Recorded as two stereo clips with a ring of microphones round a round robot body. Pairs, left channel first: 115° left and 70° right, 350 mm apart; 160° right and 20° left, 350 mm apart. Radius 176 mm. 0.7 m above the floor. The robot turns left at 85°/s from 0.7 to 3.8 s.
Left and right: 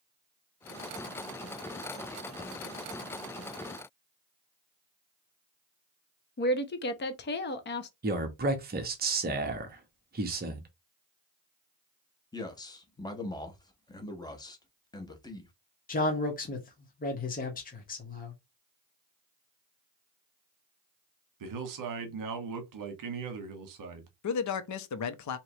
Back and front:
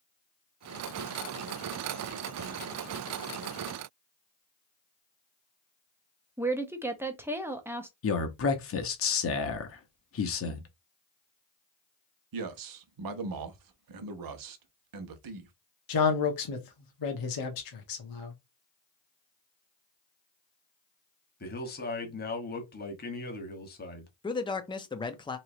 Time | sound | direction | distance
6.4 | a woman speaking | 100° left | 0.6 m
8.0 | a man speaking | 120° right | 0.9 m
12.3 | a man speaking | 35° left | 0.8 m
15.9 | a man speaking | straight behind | 1.2 m
21.4 | a man speaking | 95° right | 1.2 m
24.2 | a man speaking | 130° left | 0.6 m